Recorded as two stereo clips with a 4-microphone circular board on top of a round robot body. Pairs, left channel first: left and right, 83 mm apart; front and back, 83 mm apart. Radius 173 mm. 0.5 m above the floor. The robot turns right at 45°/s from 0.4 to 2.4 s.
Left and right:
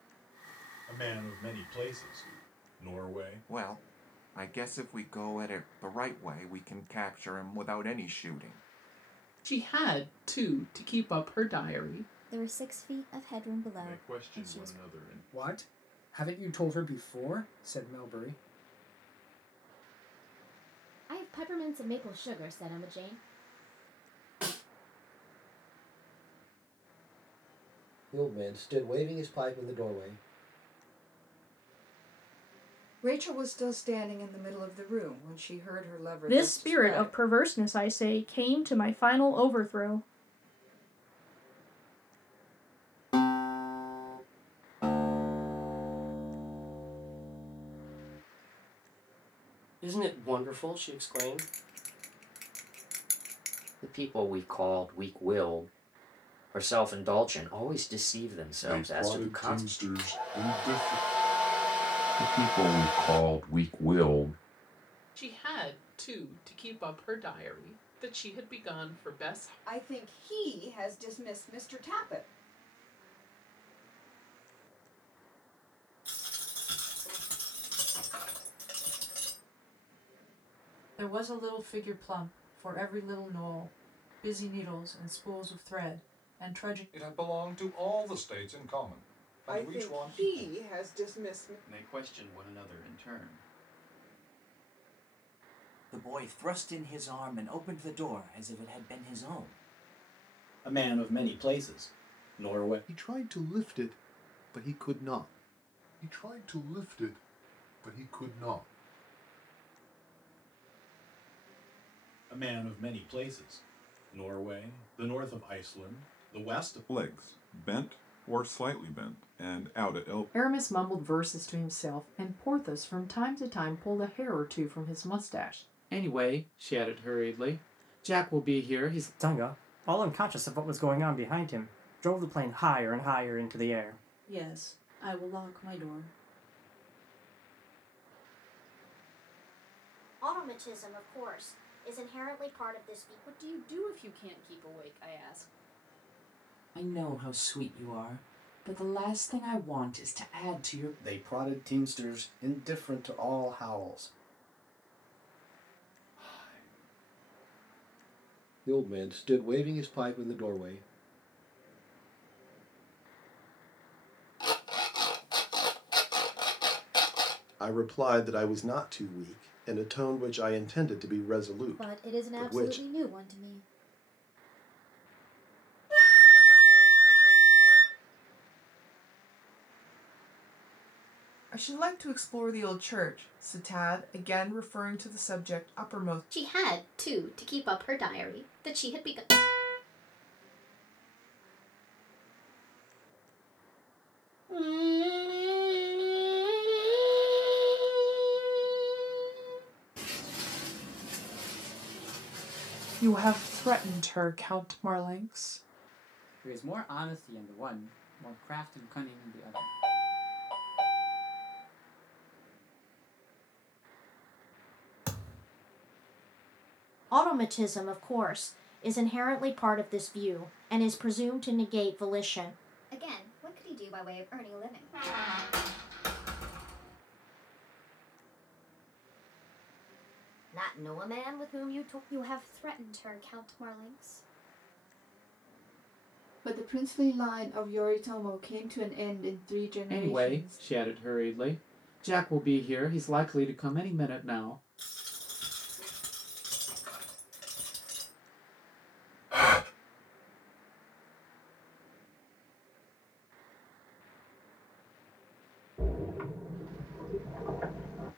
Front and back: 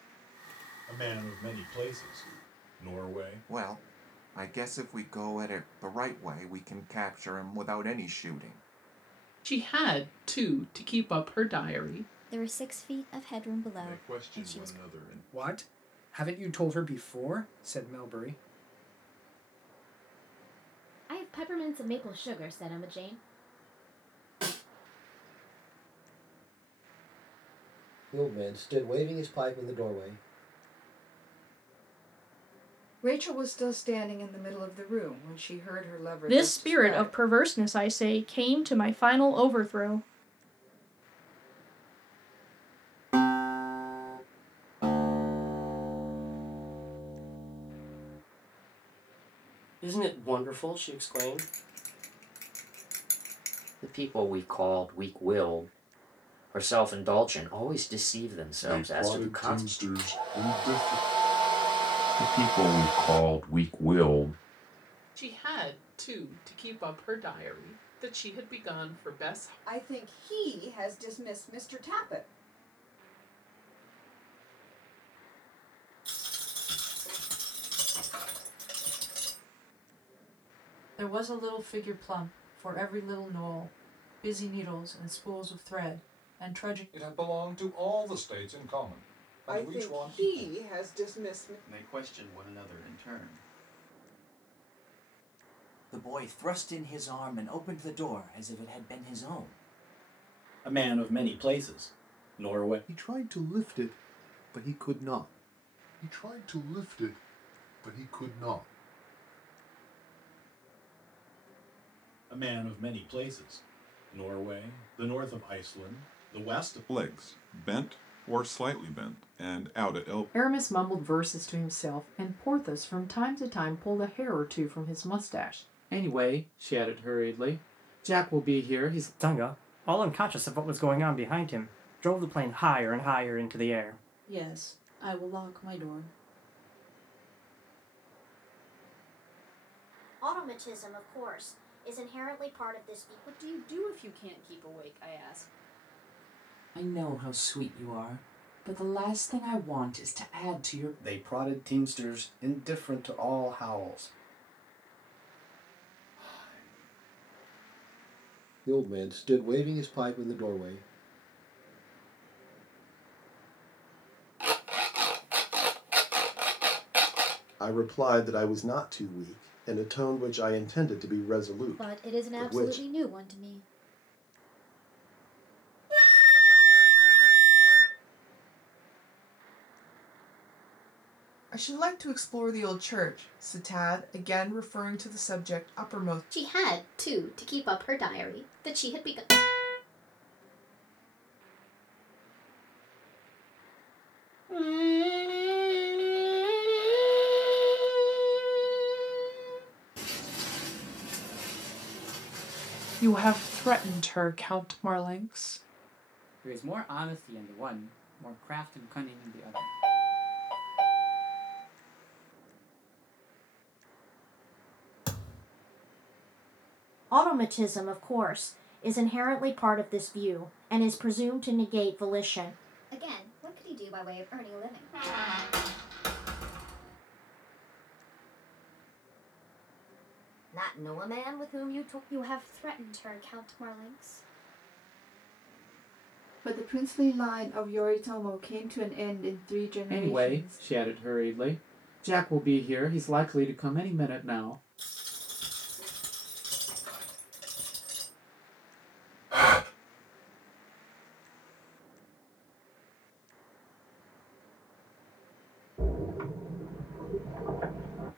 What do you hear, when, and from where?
0.9 s a man speaking: 145° left, 2.5 m; by 3.4 s 150° right, 2.5 m
3.5 s a man speaking: 145° left, 0.8 m
9.4 s a woman speaking: 75° left, 1.1 m
12.3 s a woman speaking: 85° right, 0.7 m
13.8 s a man speaking: 160° right, 2 m
15.3 s a man speaking: 95° left, 0.8 m
21.1 s a woman speaking: 110° right, 0.8 m
24.4 s a snare drum: 165° right, 2.0 m
28.1 s a man speaking: 145° right, 2 m
33.0 s a woman speaking: 65° right, 1.2 m
36.3 s a woman speaking: 95° left, 0.7 m
43.1 s a guitar: 120° left, 0.9 m
44.8 s a guitar: 170° right, 0.8 m
49.8 s a man speaking: 45° right, 1.3 m
51.1 s a bell: 5° right, 0.8 m
53.8 s a man speaking: 130° right, 1.3 m
58.6 s a man speaking: 140° right, 1.9 m
60.0 s a hair dryer: 165° right, 1.0 m
62.2 s a man speaking: 55° left, 1.0 m
65.2 s a woman speaking: 165° left, 1.6 m
69.7 s a woman speaking: 165° left, 1.8 m
76.0 s a dropped coin: 160° right, 1.6 m
81.0 s a woman speaking: 140° right, 2.5 m
86.9 s a man speaking: 175° right, 2.5 m
89.5 s a woman speaking: 130° right, 2 m
91.7 s a man speaking: 160° right, 2 m
95.9 s a man speaking: 40° right, 1.1 m
100.7 s a man speaking: 115° left, 1.3 m
102.9 s a man speaking: 165° right, 0.8 m
106.0 s a man speaking: 155° right, 2.5 m
112.3 s a man speaking: 175° right, 2 m
116.9 s a man speaking: 95° left, 0.7 m
120.3 s a woman speaking: 50° left, 1.3 m
125.9 s a man speaking: straight behind, 1.2 m
129.2 s a man speaking: 120° right, 0.8 m
134.3 s a woman speaking: 145° right, 2 m
140.2 s a woman speaking: 165° right, 2.5 m
143.3 s a woman speaking: 135° right, 1.4 m
146.8 s a woman speaking: 145° left, 1.6 m
151.0 s a man speaking: 125° right, 1.6 m
156.2 s whispering: 170° left, 1.4 m
158.7 s a man speaking: 165° right, 0.9 m
164.4 s an alarm clock: 110° left, 0.7 m
167.6 s a man speaking: straight ahead, 0.9 m
171.8 s a woman speaking: 105° right, 1.3 m
175.9 s a flute: 175° left, 1.8 m
181.5 s a woman speaking: 30° left, 1.0 m
186.3 s a woman speaking: 5° left, 1.3 m
189.3 s a guitar: 90° right, 0.6 m
194.5 s singing: 75° right, 0.9 m
200.0 s footsteps: 10° left, 0.6 m; by 204.0 s 135° right, 1.8 m
203.0 s a woman speaking: 75° right, 0.7 m
206.4 s a man speaking: 125° left, 1.0 m
209.5 s a chime: 55° left, 0.6 m
215.1 s a thud: 25° right, 0.8 m
217.1 s a woman speaking: straight behind, 0.8 m
222.9 s a woman speaking: 170° left, 1.7 m
224.9 s a squeak: 140° right, 1.3 m
230.5 s a woman speaking: 25° left, 1.2 m
232.1 s a woman speaking: 130° right, 1.6 m
236.4 s a woman speaking: 125° right, 1.7 m
239.9 s a man speaking: 160° left, 1.1 m
244.8 s a dropped coin: 170° left, 1.1 m
249.3 s a gasp: 160° right, 1.8 m
255.8 s a splash: 160° right, 2 m